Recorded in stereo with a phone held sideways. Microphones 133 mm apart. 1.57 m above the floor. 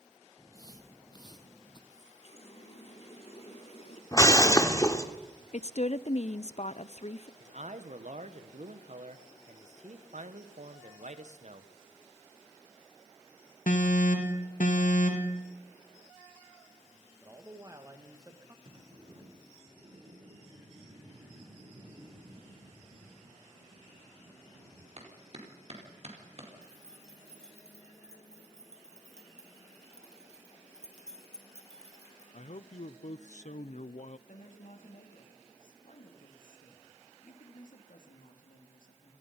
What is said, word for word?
It stood at the meeting spot of three feet. His eyes were large and blue in color, and his teeth finely formed and white as snow. But all the while I knew such I hope you have both sown your wild.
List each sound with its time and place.
0.4 s footsteps: 25° left (ahead or behind), 2.5 m; by 1.8 s 35° left (ahead or behind), 3 m
1.9 s a running tap: 55° left (ahead or behind), 2.5 m
4.1 s breaking glass: 25° left (ahead or behind), 1.7 m
5.5 s a woman speaking: 55° left (ahead or behind), 0.6 m
7.4 s a man speaking: 65° right (ahead or behind), 1.3 m
13.7 s an alarm: 85° left, 1.9 m
17.2 s a man speaking: 25° right (ahead or behind), 2.5 m
18.6 s a sliding door: 40° right (ahead or behind), 3 m
25.0 s a clap: 55° right (ahead or behind), 4.5 m
26.6 s keys jangling: 55° right (ahead or behind), 2 m
32.3 s a man speaking: 65° left (ahead or behind), 0.5 m
34.3 s a woman speaking: 80° left, 3 m